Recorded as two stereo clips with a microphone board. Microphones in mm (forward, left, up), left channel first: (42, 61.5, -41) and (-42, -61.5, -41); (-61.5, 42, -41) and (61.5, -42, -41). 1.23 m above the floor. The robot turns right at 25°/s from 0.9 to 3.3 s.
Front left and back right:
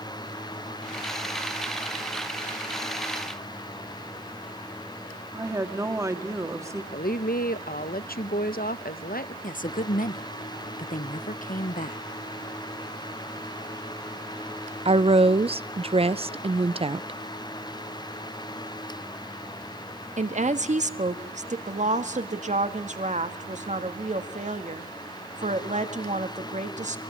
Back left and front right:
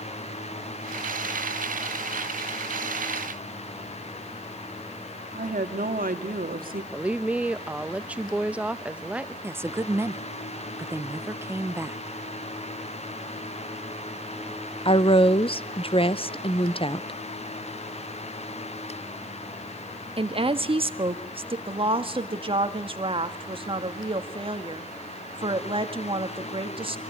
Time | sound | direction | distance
5.3 | a woman speaking | 55° right | 2 m
6.9 | a woman speaking | 45° left | 1.0 m
9.4 | a woman speaking | 40° left | 0.8 m
14.8 | a woman speaking | 170° right | 0.7 m
20.2 | a woman speaking | 85° right | 1.6 m
21.7 | a woman speaking | 90° right | 2 m